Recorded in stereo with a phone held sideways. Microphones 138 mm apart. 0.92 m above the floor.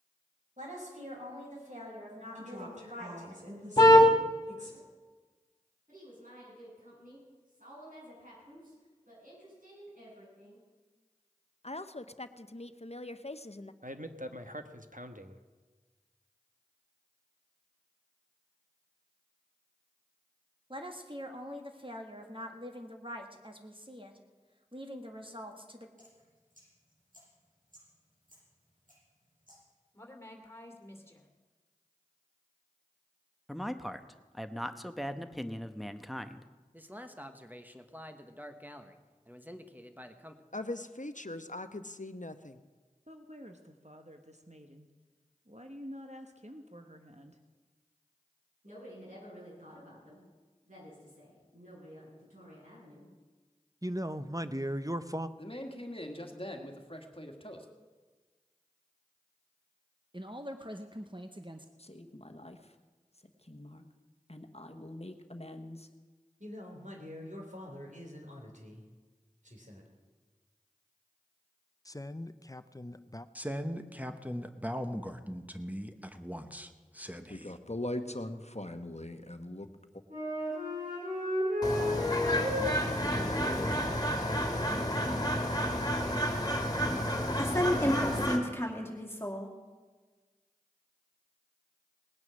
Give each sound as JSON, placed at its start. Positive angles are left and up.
{"t": 0.6, "sound": "a woman speaking", "side_deg": -60, "distance_m": 5.5}
{"t": 2.4, "sound": "a woman speaking", "side_deg": -60, "distance_m": 7.0}
{"t": 3.8, "sound": "a car horn", "side_deg": 30, "distance_m": 2.0}
{"t": 5.9, "sound": "a woman speaking", "side_deg": -80, "distance_m": 8.5}
{"t": 11.6, "sound": "a woman speaking", "side_deg": 50, "distance_m": 0.6}
{"t": 13.8, "sound": "a man speaking", "side_deg": -75, "distance_m": 1.0}
{"t": 20.7, "sound": "a woman speaking", "side_deg": -40, "distance_m": 1.7}
{"t": 26.0, "sound": "dripping", "side_deg": -80, "distance_m": 7.5}
{"t": 29.9, "sound": "a woman speaking", "side_deg": 20, "distance_m": 2.5}
{"t": 33.5, "sound": "a man speaking", "side_deg": 0, "distance_m": 0.8}
{"t": 36.7, "sound": "a man speaking", "side_deg": -15, "distance_m": 1.2}
{"t": 40.5, "sound": "a woman speaking", "side_deg": 65, "distance_m": 0.8}
{"t": 43.1, "sound": "a woman speaking", "side_deg": -55, "distance_m": 1.0}
{"t": 48.6, "sound": "a woman speaking", "side_deg": -85, "distance_m": 9.5}
{"t": 53.8, "sound": "a man speaking", "side_deg": -25, "distance_m": 0.6}
{"t": 55.4, "sound": "a man speaking", "side_deg": 40, "distance_m": 1.7}
{"t": 60.1, "sound": "a man speaking", "side_deg": -35, "distance_m": 0.7}
{"t": 61.8, "sound": "a woman speaking", "side_deg": 50, "distance_m": 1.1}
{"t": 66.4, "sound": "a man speaking", "side_deg": -65, "distance_m": 3.5}
{"t": 71.8, "sound": "a man speaking", "side_deg": 25, "distance_m": 0.5}
{"t": 73.3, "sound": "a man speaking", "side_deg": -10, "distance_m": 0.9}
{"t": 77.3, "sound": "a man speaking", "side_deg": 55, "distance_m": 1.0}
{"t": 80.1, "sound": "a flute", "side_deg": -80, "distance_m": 6.0}
{"t": 81.6, "sound": "a bird", "side_deg": 30, "distance_m": 1.8}
{"t": 87.4, "sound": "a woman speaking", "side_deg": 20, "distance_m": 2.5}